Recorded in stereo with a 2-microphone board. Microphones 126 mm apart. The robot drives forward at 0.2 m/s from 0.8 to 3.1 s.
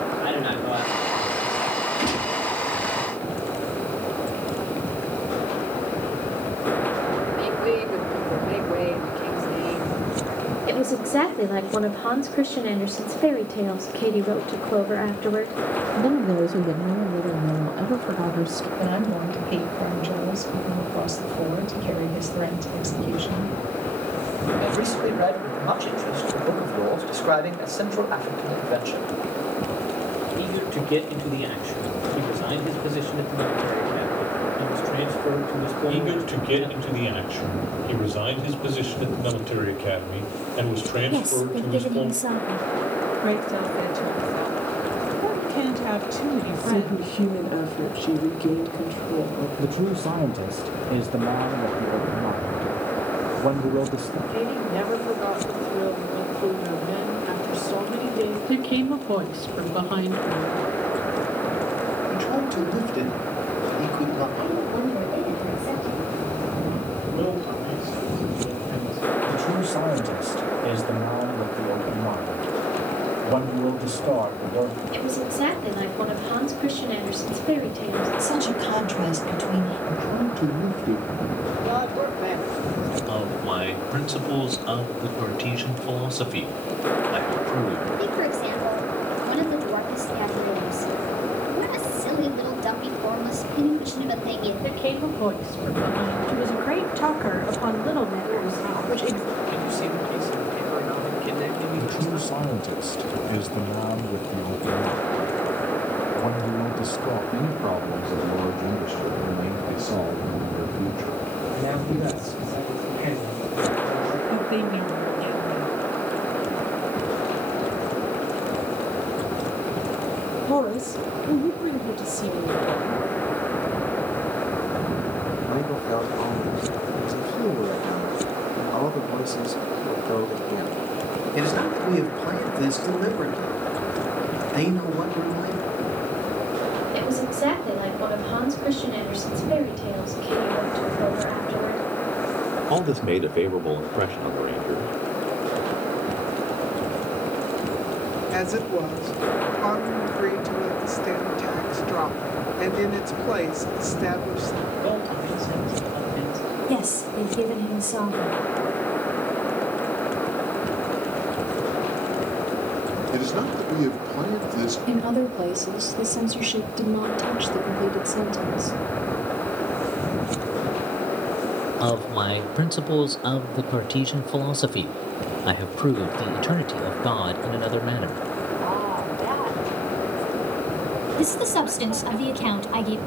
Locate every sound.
0.2 s a man speaking: 35° right (ahead or behind), 9 m
2.0 s a gunshot: 35° right (ahead or behind), 9 m
7.4 s a woman speaking: 5° right (ahead or behind), 3 m
10.7 s a woman speaking: 15° left (ahead or behind), 1.0 m
16.0 s a woman speaking: 30° right (ahead or behind), 0.7 m
18.8 s a woman speaking: 55° right (ahead or behind), 5.5 m
24.6 s a man speaking: 25° right (ahead or behind), 4.5 m
30.4 s a man speaking: 25° right (ahead or behind), 3.5 m
35.9 s a man speaking: 50° right (ahead or behind), 5 m
41.1 s a woman speaking: 80° right, 1.6 m
43.2 s a woman speaking: 30° right (ahead or behind), 1.7 m
46.5 s a woman speaking: 40° left (ahead or behind), 2 m
49.6 s a man speaking: 50° right (ahead or behind), 0.7 m
54.3 s a woman speaking: 15° right (ahead or behind), 4 m
58.5 s a woman speaking: 30° right (ahead or behind), 2 m
62.1 s a man speaking: 35° right (ahead or behind), 7 m
64.4 s a woman speaking: 55° right (ahead or behind), 6 m
67.1 s a man speaking: 35° right (ahead or behind), 9.5 m
69.2 s a man speaking: 60° right (ahead or behind), 7.5 m
74.9 s a woman speaking: 40° right (ahead or behind), 8 m
78.2 s a woman speaking: 55° right (ahead or behind), 6 m
79.9 s a man speaking: 70° right (ahead or behind), 1.4 m
81.6 s a man speaking: 35° right (ahead or behind), 4.5 m
83.1 s a man speaking: 5° right (ahead or behind), 2.5 m
88.0 s a woman speaking: 55° right (ahead or behind), 3 m
94.6 s a woman speaking: 20° left (ahead or behind), 2 m
96.3 s a woman speaking: 15° left (ahead or behind), 1.5 m
98.2 s a man speaking: 15° right (ahead or behind), 5.5 m
101.8 s a man speaking: 40° left (ahead or behind), 1.5 m
107.3 s a man speaking: 35° right (ahead or behind), 1.7 m
111.5 s a man speaking: 40° right (ahead or behind), 6 m
114.3 s a woman speaking: 80° right, 2 m
120.5 s a woman speaking: 45° left (ahead or behind), 3 m
125.5 s a man speaking: 35° left (ahead or behind), 2.5 m
131.3 s a man speaking: 15° left (ahead or behind), 3.5 m
136.9 s a woman speaking: 45° right (ahead or behind), 8 m
142.7 s a man speaking: 65° right (ahead or behind), 0.9 m
148.3 s a woman speaking: centre (ahead or behind), 1.7 m
154.8 s a man speaking: 25° right (ahead or behind), 9 m
156.7 s a woman speaking: 15° left (ahead or behind), 3 m
163.1 s a man speaking: 30° right (ahead or behind), 1.8 m
164.9 s a woman speaking: 70° right (ahead or behind), 1.4 m
171.8 s a man speaking: 35° left (ahead or behind), 0.7 m
178.6 s a woman speaking: 15° right (ahead or behind), 4.5 m
181.2 s a woman speaking: 50° left (ahead or behind), 1.2 m